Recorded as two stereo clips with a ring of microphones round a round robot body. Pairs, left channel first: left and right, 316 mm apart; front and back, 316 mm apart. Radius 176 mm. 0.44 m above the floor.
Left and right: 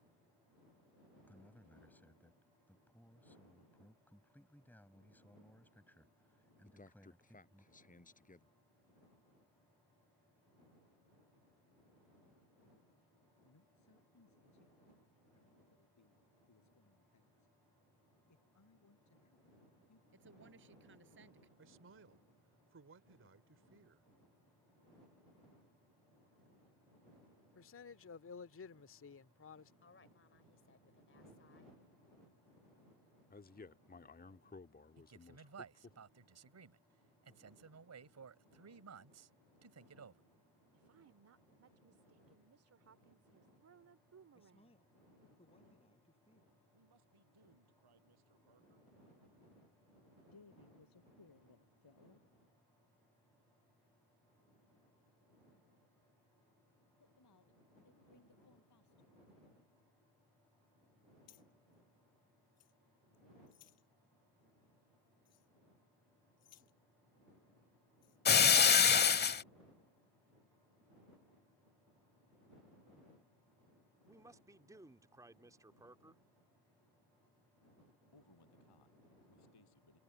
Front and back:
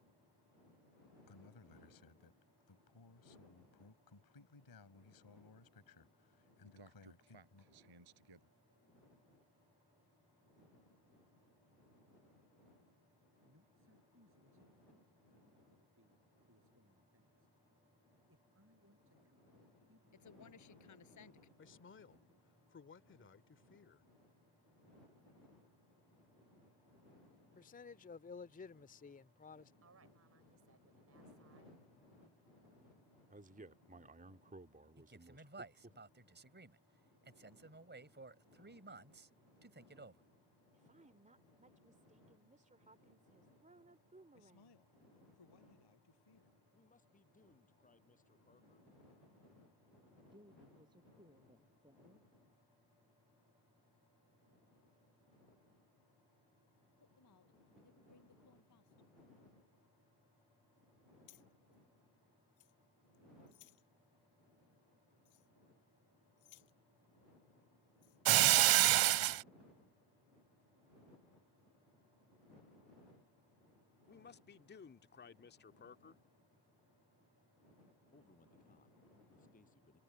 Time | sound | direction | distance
1.3 | a man speaking | 5° left | ?
6.7 | a man speaking | 155° left | ?
13.4 | a man speaking | 125° left | ?
20.1 | a woman speaking | 30° right | ?
21.6 | a man speaking | 45° right | ?
27.6 | a man speaking | 55° left | ?
29.8 | a woman speaking | 135° left | ?
33.3 | a man speaking | 130° left | ?
35.0 | a man speaking | 125° right | ?
40.7 | a woman speaking | 120° right | ?
44.3 | a man speaking | 15° left | ?
46.7 | a man speaking | 65° right | ?
50.3 | a woman speaking | 100° left | ?
57.0 | a woman speaking | 45° left | ?
61.3 | keys jangling | 40° left | ?
68.2 | breaking glass | 150° left | ?
74.1 | a man speaking | 20° right | ?
78.1 | a man speaking | 70° left | ?